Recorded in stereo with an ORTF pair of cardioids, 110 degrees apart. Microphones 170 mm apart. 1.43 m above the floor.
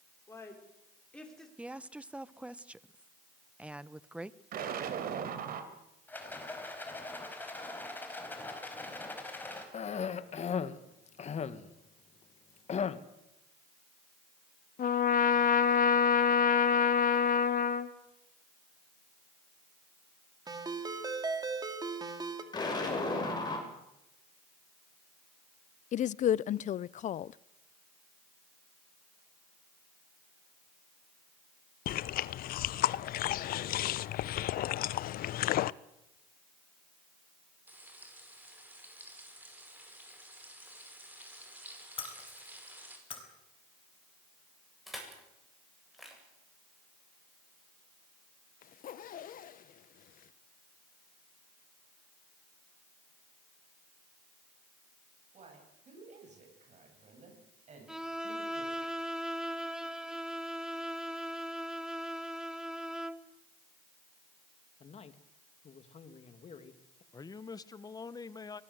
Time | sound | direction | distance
0.3 | a woman speaking | 15° left | 5 m
1.6 | a woman speaking | 5° right | 0.9 m
4.5 | an explosion | 65° right | 3 m
6.1 | a rattle | 10° left | 4.5 m
9.7 | a cough | 40° left | 1.8 m
14.8 | a trumpet | 55° left | 1.7 m
20.5 | a ringtone | 20° right | 2.5 m
22.5 | an explosion | 25° left | 6.5 m
25.9 | a woman speaking | 45° left | 0.5 m
31.9 | chewing | 65° left | 0.6 m
37.7 | frying | 10° right | 5.5 m
42.0 | breaking glass | 30° left | 5.5 m
44.9 | crushing | straight ahead | 8 m
48.6 | a zipper | 55° left | 1.3 m
55.3 | a woman speaking | 45° right | 9.5 m
57.9 | a violin | 5° right | 1.0 m
64.8 | a man speaking | 35° left | 2 m
67.1 | a man speaking | 20° left | 1.0 m